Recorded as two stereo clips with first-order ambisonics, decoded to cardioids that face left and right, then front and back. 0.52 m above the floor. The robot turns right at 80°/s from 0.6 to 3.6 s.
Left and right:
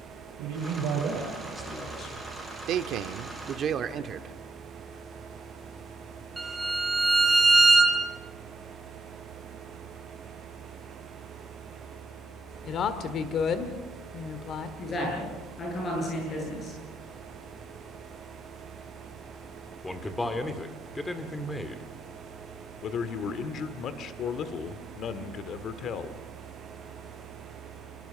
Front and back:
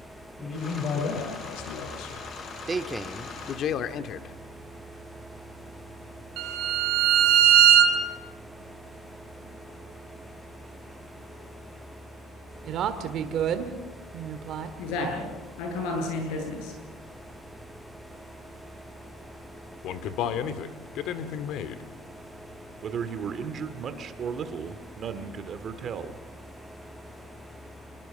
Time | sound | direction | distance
0.4 | a man speaking | 95° right | 9 m
2.7 | a man speaking | 115° right | 1.1 m
6.4 | a violin | 170° right | 2.5 m
12.6 | a woman speaking | 140° left | 1.4 m
14.8 | a woman speaking | 20° left | 9.5 m
19.8 | a man speaking | 10° left | 1.6 m
22.8 | a man speaking | 130° left | 1.5 m